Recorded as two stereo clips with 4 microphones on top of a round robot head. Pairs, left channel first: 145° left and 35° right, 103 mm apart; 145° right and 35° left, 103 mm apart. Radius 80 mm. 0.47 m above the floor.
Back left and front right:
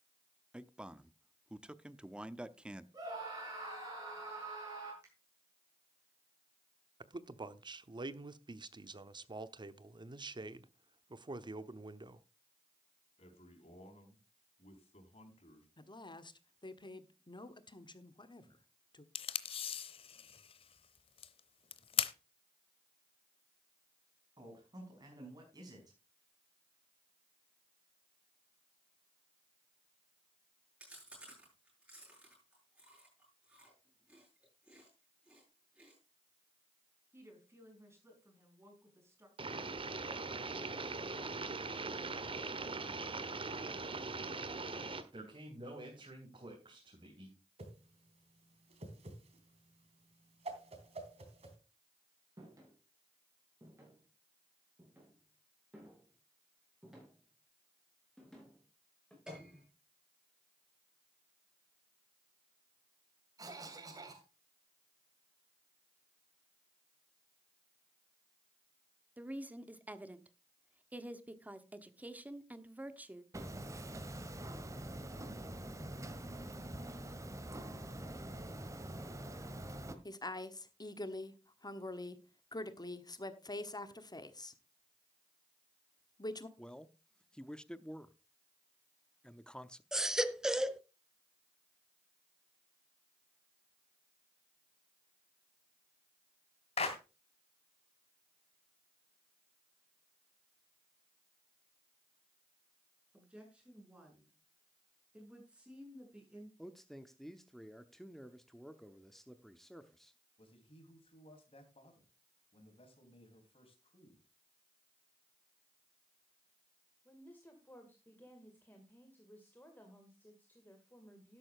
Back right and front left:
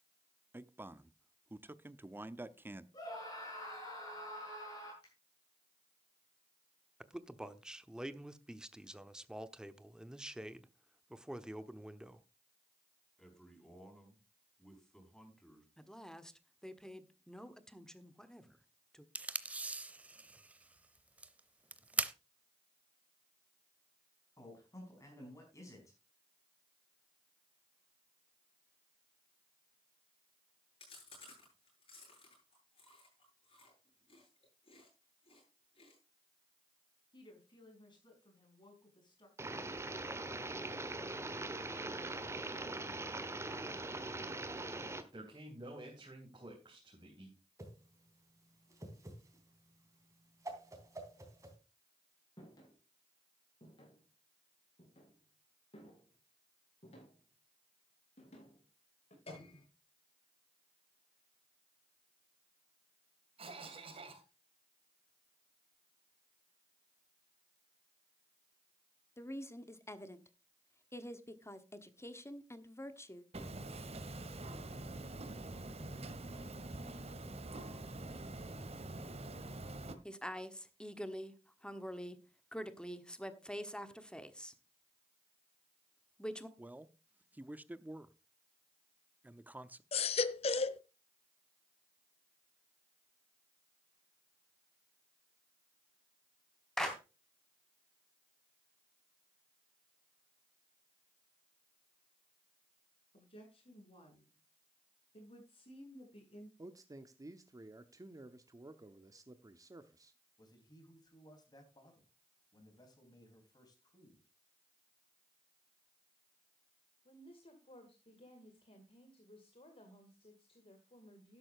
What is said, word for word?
Ike Bond, who took him to Wyandotte, Kansas. I put the bunch, laden with beasties, on a small table in the shade before the open window. Every autumn with the hunters. At last, they paid no attention whatever to... Oh, Uncle Adam, what is it? Peter, feeling her slip from him, woke with a start. There came no answering clicks to the E. The reason is evident. It is because education and virtue His eyes eagerly, hungrily, critically swept face after face. Which one? Well, he wished it were. And the concept. Objection one. It would seem that the in- Oates thinks these three are too nervous to work over this slippery surface. Was it he who threw us that bottle when the vessel made her first cruise? When Mister Forbes began his campaign to restore the homesteads to their former beauty,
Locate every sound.
0.5 s a man speaking: 30° left, 0.7 m
2.9 s a scream: 95° right, 7 m
5.0 s a finger snap: 100° right, 6.5 m
7.0 s a man speaking: 45° right, 1.0 m
13.2 s a man speaking: 130° left, 4.5 m
15.8 s a woman speaking: 130° left, 1.3 m
19.1 s tape being pulled: 110° left, 0.7 m
24.4 s a man speaking: 85° right, 5 m
30.8 s chewing: 115° right, 8.5 m
37.1 s a woman speaking: 100° right, 5 m
39.4 s boiling: 25° right, 1.4 m
45.1 s a man speaking: 5° right, 3.5 m
47.6 s a whoosh: 25° right, 3.5 m
52.4 s footsteps: 95° right, 7 m; by 59.2 s 135° right, 7 m
59.3 s a piano: 120° right, 7 m
63.4 s a cough: 15° left, 2.5 m
69.2 s a woman speaking: 100° right, 1.2 m
73.3 s hammering: 25° left, 1.4 m
80.0 s a woman speaking: 140° left, 1.3 m
86.6 s a man speaking: 75° left, 0.8 m
89.9 s a baby crying: 120° right, 0.7 m
96.8 s a clap: 130° left, 3 m
103.1 s a woman speaking: 115° right, 6.5 m
106.6 s a man speaking: 60° left, 0.9 m
110.4 s a man speaking: 170° left, 4 m
117.0 s a woman speaking: 145° right, 2.5 m